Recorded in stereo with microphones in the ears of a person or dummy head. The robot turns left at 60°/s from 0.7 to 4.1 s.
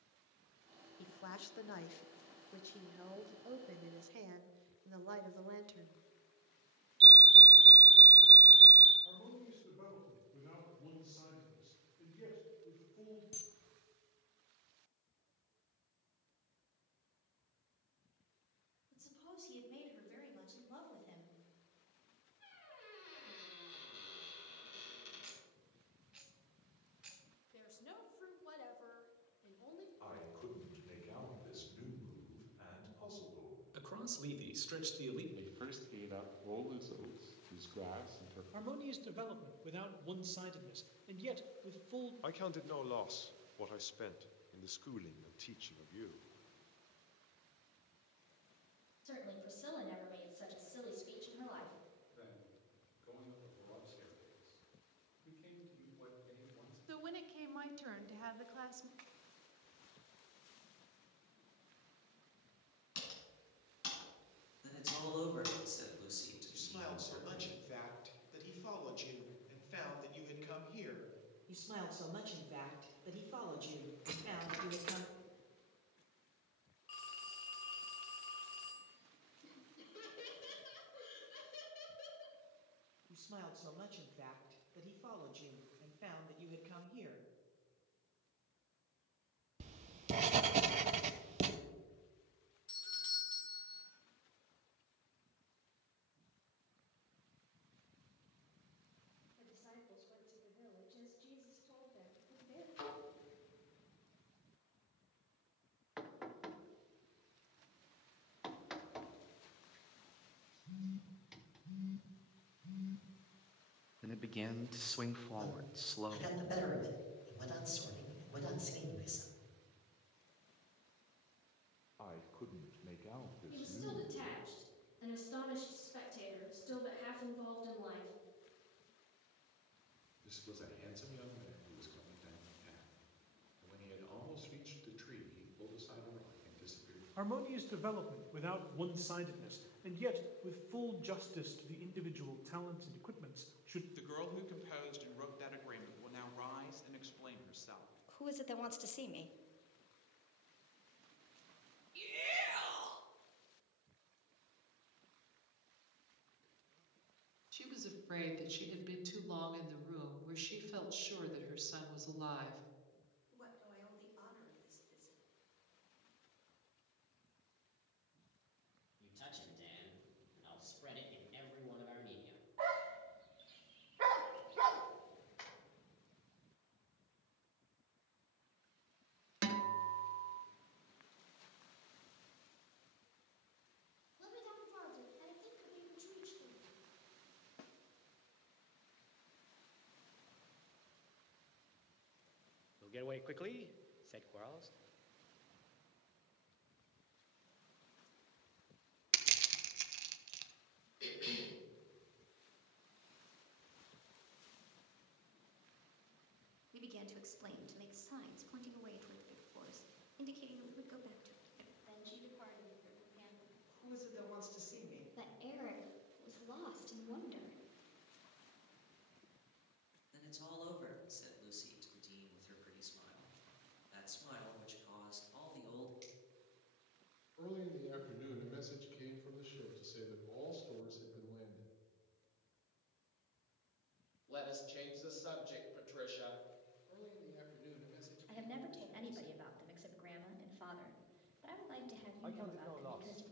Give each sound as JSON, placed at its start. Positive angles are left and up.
{"t": 1.0, "sound": "a woman speaking", "azimuth_deg": 115, "distance_m": 0.8}
{"t": 7.0, "sound": "a fire alarm", "side_deg": -50, "distance_m": 1.4}
{"t": 9.0, "sound": "a man speaking", "side_deg": 40, "distance_m": 3.5}
{"t": 13.3, "sound": "a camera shutter", "side_deg": 35, "distance_m": 0.6}
{"t": 18.9, "sound": "a woman speaking", "side_deg": 55, "distance_m": 3.0}
{"t": 22.4, "sound": "a squeak", "side_deg": 65, "distance_m": 4.0}
{"t": 25.2, "sound": "ticking", "side_deg": -5, "distance_m": 1.0}
{"t": 27.5, "sound": "a woman speaking", "side_deg": 70, "distance_m": 1.4}
{"t": 30.0, "sound": "a man speaking", "side_deg": 85, "distance_m": 4.5}
{"t": 33.7, "sound": "a man speaking", "side_deg": -80, "distance_m": 1.5}
{"t": 35.4, "sound": "a man speaking", "side_deg": -25, "distance_m": 1.0}
{"t": 38.5, "sound": "a man speaking", "side_deg": -30, "distance_m": 0.8}
{"t": 42.2, "sound": "a man speaking", "side_deg": 65, "distance_m": 0.5}
{"t": 49.0, "sound": "a woman speaking", "side_deg": 75, "distance_m": 3.0}
{"t": 52.1, "sound": "a man speaking", "side_deg": 55, "distance_m": 5.0}
{"t": 56.9, "sound": "a woman speaking", "side_deg": -70, "distance_m": 0.8}
{"t": 59.0, "sound": "tapping", "side_deg": -40, "distance_m": 1.1}
{"t": 63.0, "sound": "typing on a keyboard", "side_deg": 70, "distance_m": 3.0}
{"t": 64.6, "sound": "a man speaking", "side_deg": 85, "distance_m": 3.0}
{"t": 66.5, "sound": "a man speaking", "side_deg": 60, "distance_m": 2.0}
{"t": 71.5, "sound": "a man speaking", "side_deg": -40, "distance_m": 1.3}
{"t": 74.0, "sound": "a dropped coin", "side_deg": -20, "distance_m": 0.7}
{"t": 76.9, "sound": "a phone ringing", "side_deg": 30, "distance_m": 0.7}
{"t": 79.4, "sound": "laughter", "side_deg": 50, "distance_m": 3.0}
{"t": 83.1, "sound": "a man speaking", "side_deg": -45, "distance_m": 0.8}
{"t": 89.6, "sound": "writing", "side_deg": -40, "distance_m": 0.5}
{"t": 92.7, "sound": "a doorbell", "side_deg": 25, "distance_m": 0.9}
{"t": 99.4, "sound": "a woman speaking", "side_deg": 10, "distance_m": 3.0}
{"t": 102.8, "sound": "a thud", "side_deg": 70, "distance_m": 3.5}
{"t": 106.0, "sound": "knocking", "side_deg": -5, "distance_m": 0.7}
{"t": 110.7, "sound": "a phone buzzing", "side_deg": 20, "distance_m": 5.0}
{"t": 114.0, "sound": "a man speaking", "side_deg": 5, "distance_m": 0.5}
{"t": 115.4, "sound": "a man speaking", "side_deg": 45, "distance_m": 5.0}
{"t": 122.0, "sound": "a man speaking", "side_deg": 10, "distance_m": 0.6}
{"t": 123.5, "sound": "a woman speaking", "side_deg": 80, "distance_m": 2.5}
{"t": 130.2, "sound": "a man speaking", "side_deg": 10, "distance_m": 3.5}
{"t": 137.2, "sound": "a man speaking", "side_deg": -10, "distance_m": 0.9}
{"t": 143.9, "sound": "a woman speaking", "side_deg": 70, "distance_m": 1.1}
{"t": 148.1, "sound": "a woman speaking", "side_deg": 40, "distance_m": 0.8}
{"t": 151.9, "sound": "a shout", "side_deg": -35, "distance_m": 1.0}
{"t": 157.5, "sound": "a woman speaking", "side_deg": -75, "distance_m": 1.6}
{"t": 163.3, "sound": "a woman speaking", "side_deg": 70, "distance_m": 4.0}
{"t": 169.0, "sound": "a man speaking", "side_deg": 35, "distance_m": 1.9}
{"t": 172.6, "sound": "a dog barking", "side_deg": -25, "distance_m": 0.8}
{"t": 175.4, "sound": "tapping", "side_deg": 40, "distance_m": 2.5}
{"t": 179.4, "sound": "a guitar", "side_deg": -70, "distance_m": 1.1}
{"t": 184.2, "sound": "a woman speaking", "side_deg": 85, "distance_m": 3.5}
{"t": 187.6, "sound": "a snare drum", "side_deg": 65, "distance_m": 0.6}
{"t": 192.8, "sound": "a man speaking", "side_deg": 0, "distance_m": 0.5}
{"t": 199.1, "sound": "crushing", "side_deg": -65, "distance_m": 0.7}
{"t": 201.0, "sound": "a cough", "side_deg": 85, "distance_m": 3.0}
{"t": 206.7, "sound": "a woman speaking", "side_deg": -80, "distance_m": 1.3}
{"t": 211.8, "sound": "a woman speaking", "side_deg": 10, "distance_m": 3.0}
{"t": 213.7, "sound": "a woman speaking", "side_deg": 70, "distance_m": 4.5}
{"t": 215.2, "sound": "a woman speaking", "side_deg": 30, "distance_m": 2.5}
{"t": 220.1, "sound": "a man speaking", "side_deg": 60, "distance_m": 3.0}
{"t": 226.0, "sound": "a finger snap", "side_deg": 20, "distance_m": 2.5}
{"t": 227.4, "sound": "a man speaking", "side_deg": 70, "distance_m": 4.5}
{"t": 234.3, "sound": "a woman speaking", "side_deg": 80, "distance_m": 3.0}
{"t": 236.9, "sound": "a man speaking", "side_deg": 55, "distance_m": 3.0}
{"t": 238.3, "sound": "a woman speaking", "side_deg": -10, "distance_m": 2.0}
{"t": 242.2, "sound": "a man speaking", "side_deg": -20, "distance_m": 0.7}